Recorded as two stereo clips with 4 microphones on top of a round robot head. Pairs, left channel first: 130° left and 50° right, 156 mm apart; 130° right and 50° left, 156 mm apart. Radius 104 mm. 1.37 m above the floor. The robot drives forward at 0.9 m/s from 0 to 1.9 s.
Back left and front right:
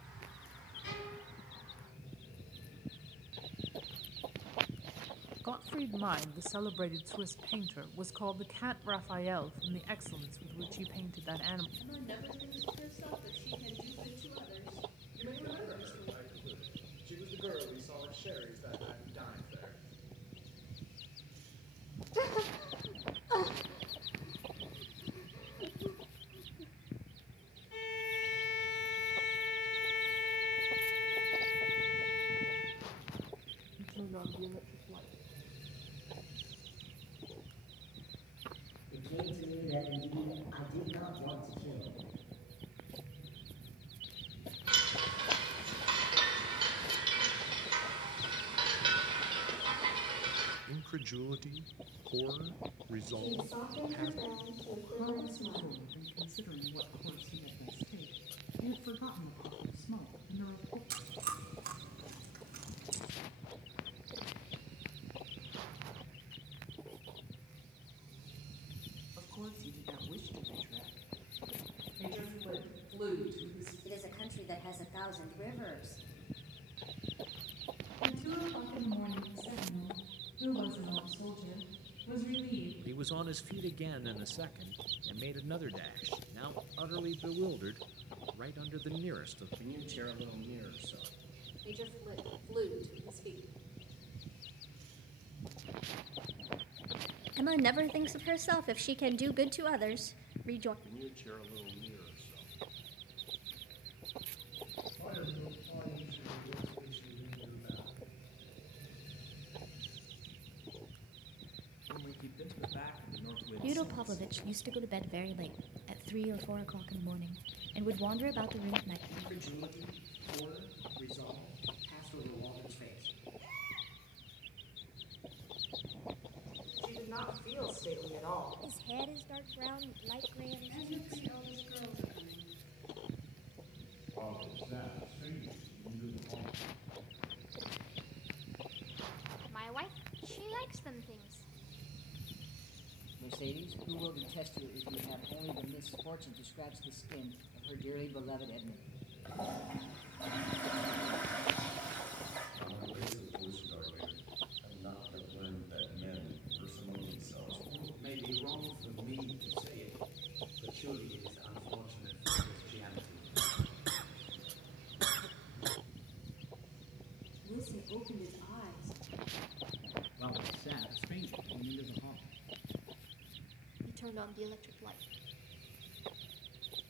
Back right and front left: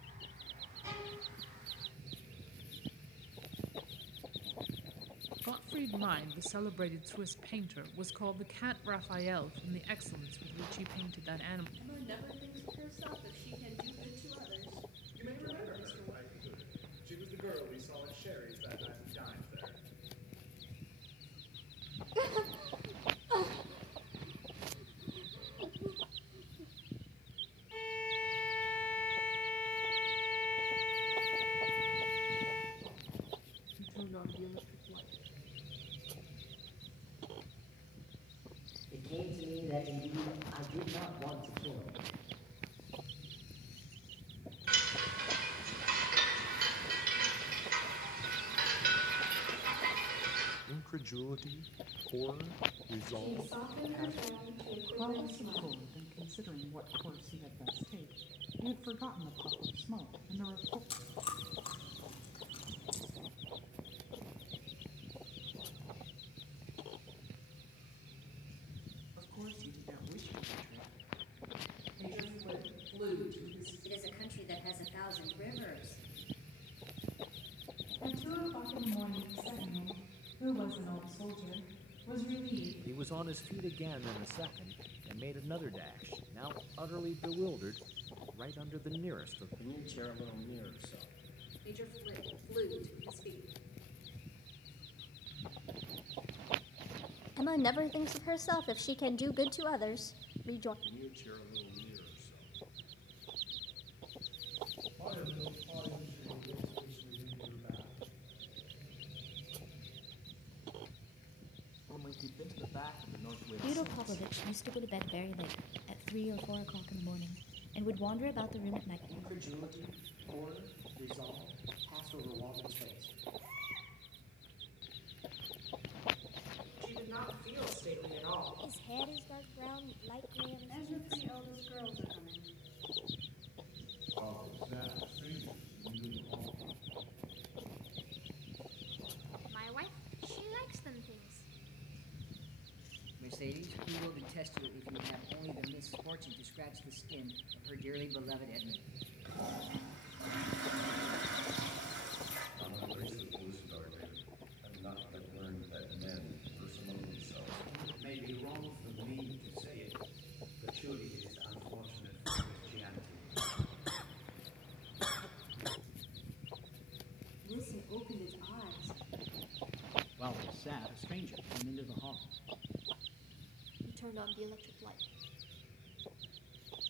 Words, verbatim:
Gottfried Mind, the celebrated Swiss painter, was called the Cat Raphael from the excellence with which he painted that animal. Emma never thinks of herself if she can do good to others. You may remember her, I concluded. She was the girl we saw at Sherry's that night we dined there. He turned on the electric light. It came to me that indeed I did not want to kill him. Incredulity, horror, resolve. She softened her hand to a growing smile, and considering what course he had best take, he had forgotten the puff of smoke and the report. Of course, he did not wish to enter. Major Flint flew to his. It is a country that has a thousand rivers. At two o'clock in the morning, the sentinel, who was an old soldier, was relieved. He was on his feet again in a second, and made another dash, now utterly bewildered, right under the nearest of the wheelchair a little nearer, so. Major Flint flew to his feet. Emma never thinks of herself if she can do good to others. Rejoin. Wheelchair a little nearer, so. Fire will fly into the workstation in your mouth. When we've been to the back of the Northwest. Theodore Pavlovich used to go to bed very late, at three or four o'clock in the morning, and would wander about the room at night. Incredulity, horror, resolve, passed over Walter's face. She did not feel stately at all. His head is dark brown, light gray, and as if the eldest girls are coming. Oh, yeah, my wife, she likes them things. Mercedes, who will detest you if you have only the misfortune to scratch the skin of her dearly beloved Edmund? I'm embraced the pollution, Dark Vader. I have not yet learned that men first among themselves. It may be wrong for me to say it, but surely it is unfortunate for Christianity. Wilson opened his eyes. While he sat, a stranger came into the hall. He turned on the electric light.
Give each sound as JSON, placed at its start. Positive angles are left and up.
{"t": 0.8, "sound": "a violin", "azimuth_deg": 120, "distance_m": 7.0}
{"t": 5.4, "sound": "a woman speaking", "azimuth_deg": 25, "distance_m": 0.5}
{"t": 11.8, "sound": "a woman speaking", "azimuth_deg": 85, "distance_m": 3.5}
{"t": 15.2, "sound": "a man speaking", "azimuth_deg": 10, "distance_m": 4.5}
{"t": 22.1, "sound": "a gasp", "azimuth_deg": 80, "distance_m": 0.7}
{"t": 27.7, "sound": "a violin", "azimuth_deg": 145, "distance_m": 1.2}
{"t": 33.8, "sound": "a woman speaking", "azimuth_deg": -100, "distance_m": 0.9}
{"t": 38.9, "sound": "a man speaking", "azimuth_deg": 135, "distance_m": 5.5}
{"t": 44.7, "sound": "a chime", "azimuth_deg": 15, "distance_m": 3.0}
{"t": 50.7, "sound": "a man speaking", "azimuth_deg": -60, "distance_m": 0.8}
{"t": 53.1, "sound": "a woman speaking", "azimuth_deg": 65, "distance_m": 6.0}
{"t": 55.0, "sound": "a woman speaking", "azimuth_deg": 130, "distance_m": 1.7}
{"t": 60.9, "sound": "chewing", "azimuth_deg": -75, "distance_m": 3.0}
{"t": 69.2, "sound": "a woman speaking", "azimuth_deg": 25, "distance_m": 2.0}
{"t": 72.0, "sound": "a woman speaking", "azimuth_deg": 15, "distance_m": 8.0}
{"t": 73.8, "sound": "a woman speaking", "azimuth_deg": -155, "distance_m": 3.0}
{"t": 78.0, "sound": "a woman speaking", "azimuth_deg": 160, "distance_m": 7.5}
{"t": 82.8, "sound": "a man speaking", "azimuth_deg": -30, "distance_m": 0.7}
{"t": 89.6, "sound": "a man speaking", "azimuth_deg": -70, "distance_m": 3.0}
{"t": 91.6, "sound": "a woman speaking", "azimuth_deg": -110, "distance_m": 5.0}
{"t": 97.4, "sound": "a woman speaking", "azimuth_deg": -65, "distance_m": 0.7}
{"t": 100.8, "sound": "a man speaking", "azimuth_deg": -145, "distance_m": 2.0}
{"t": 105.0, "sound": "a man speaking", "azimuth_deg": 105, "distance_m": 8.0}
{"t": 111.9, "sound": "a man speaking", "azimuth_deg": 160, "distance_m": 2.0}
{"t": 113.6, "sound": "a woman speaking", "azimuth_deg": -85, "distance_m": 0.9}
{"t": 119.1, "sound": "a man speaking", "azimuth_deg": 110, "distance_m": 3.5}
{"t": 123.4, "sound": "a baby crying", "azimuth_deg": -5, "distance_m": 5.5}
{"t": 126.8, "sound": "a woman speaking", "azimuth_deg": 55, "distance_m": 4.5}
{"t": 128.6, "sound": "a woman speaking", "azimuth_deg": -85, "distance_m": 0.8}
{"t": 130.7, "sound": "a woman speaking", "azimuth_deg": 150, "distance_m": 4.5}
{"t": 134.1, "sound": "a man speaking", "azimuth_deg": 60, "distance_m": 9.5}
{"t": 139.5, "sound": "a woman speaking", "azimuth_deg": 45, "distance_m": 1.0}
{"t": 143.2, "sound": "a man speaking", "azimuth_deg": 70, "distance_m": 1.5}
{"t": 149.2, "sound": "a toilet flushing", "azimuth_deg": 50, "distance_m": 4.0}
{"t": 152.6, "sound": "a man speaking", "azimuth_deg": -5, "distance_m": 7.5}
{"t": 157.9, "sound": "a man speaking", "azimuth_deg": 15, "distance_m": 4.5}
{"t": 162.3, "sound": "a cough", "azimuth_deg": -45, "distance_m": 0.5}
{"t": 167.4, "sound": "a woman speaking", "azimuth_deg": 180, "distance_m": 3.0}
{"t": 170.2, "sound": "a man speaking", "azimuth_deg": 140, "distance_m": 1.4}
{"t": 173.9, "sound": "a woman speaking", "azimuth_deg": 0, "distance_m": 1.0}